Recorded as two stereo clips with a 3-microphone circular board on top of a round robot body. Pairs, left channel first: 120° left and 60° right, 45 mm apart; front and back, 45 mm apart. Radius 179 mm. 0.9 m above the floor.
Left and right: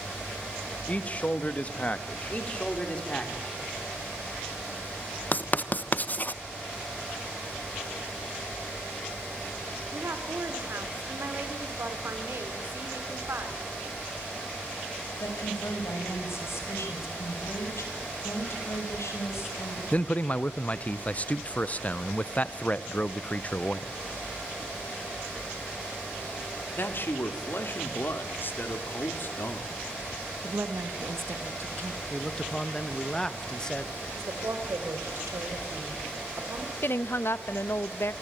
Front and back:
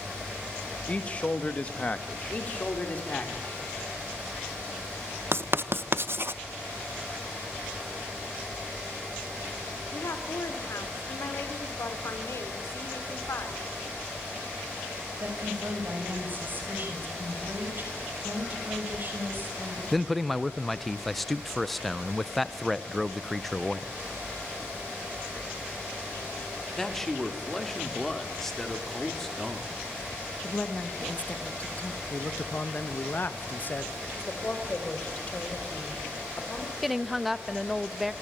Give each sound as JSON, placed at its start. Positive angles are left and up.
{"t": 0.9, "sound": "a man speaking", "azimuth_deg": 65, "distance_m": 1.6}
{"t": 2.3, "sound": "a man speaking", "azimuth_deg": 60, "distance_m": 3.5}
{"t": 5.3, "sound": "writing", "azimuth_deg": 165, "distance_m": 1.5}
{"t": 9.9, "sound": "a woman speaking", "azimuth_deg": -25, "distance_m": 4.0}
{"t": 15.2, "sound": "a woman speaking", "azimuth_deg": 135, "distance_m": 6.0}
{"t": 19.9, "sound": "a man speaking", "azimuth_deg": 85, "distance_m": 1.0}
{"t": 26.8, "sound": "a man speaking", "azimuth_deg": 85, "distance_m": 3.0}
{"t": 30.4, "sound": "a woman speaking", "azimuth_deg": -55, "distance_m": 2.0}
{"t": 32.1, "sound": "a man speaking", "azimuth_deg": 50, "distance_m": 1.4}
{"t": 34.2, "sound": "a woman speaking", "azimuth_deg": -60, "distance_m": 5.5}
{"t": 36.8, "sound": "a woman speaking", "azimuth_deg": 95, "distance_m": 1.1}